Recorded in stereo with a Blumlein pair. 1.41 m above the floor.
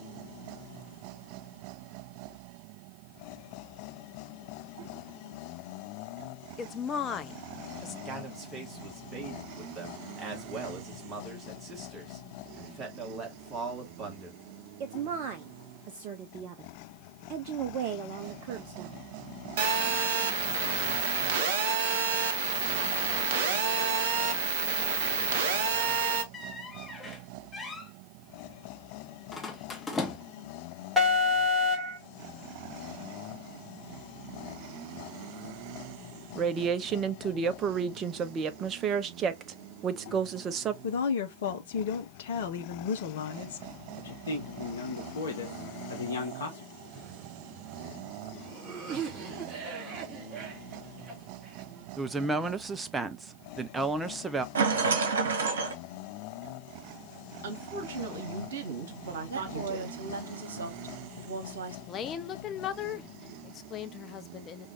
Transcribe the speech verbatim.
It's mine. As Ganem's face was bathed with them, as well as his mother's and sister's. Fetna let fall abundant. It's mine, asserted the other, edging away along the curbstone. Radiation into the upper regions of the atmosphere is checked, which causes a sub- With all your faults, you don't tell even little lies. What you think of a young boy that has a young costume? There was a moment of suspense, then Eleanor Savell... Unfortunately you didn't, but I thought you did. Left as a soft, one slice plain-looking mother, exclaimed her husband in a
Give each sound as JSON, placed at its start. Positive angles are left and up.
{"t": 6.6, "sound": "a woman speaking", "azimuth_deg": 25, "distance_m": 0.6}
{"t": 8.1, "sound": "a man speaking", "azimuth_deg": -15, "distance_m": 2.5}
{"t": 14.8, "sound": "a woman speaking", "azimuth_deg": -40, "distance_m": 0.7}
{"t": 19.6, "sound": "a phone buzzing", "azimuth_deg": -50, "distance_m": 1.0}
{"t": 26.3, "sound": "a squeak", "azimuth_deg": 10, "distance_m": 1.7}
{"t": 31.0, "sound": "an alarm", "azimuth_deg": 10, "distance_m": 2.5}
{"t": 36.4, "sound": "a woman speaking", "azimuth_deg": -30, "distance_m": 0.8}
{"t": 40.8, "sound": "a woman speaking", "azimuth_deg": 55, "distance_m": 1.0}
{"t": 44.0, "sound": "a man speaking", "azimuth_deg": 65, "distance_m": 1.2}
{"t": 46.7, "sound": "a cough", "azimuth_deg": -15, "distance_m": 3.0}
{"t": 52.0, "sound": "a woman speaking", "azimuth_deg": -10, "distance_m": 0.7}
{"t": 54.5, "sound": "a rattle", "azimuth_deg": -65, "distance_m": 1.5}
{"t": 57.4, "sound": "a woman speaking", "azimuth_deg": -60, "distance_m": 1.5}
{"t": 59.3, "sound": "a woman speaking", "azimuth_deg": -70, "distance_m": 1.3}
{"t": 61.9, "sound": "a woman speaking", "azimuth_deg": 25, "distance_m": 0.6}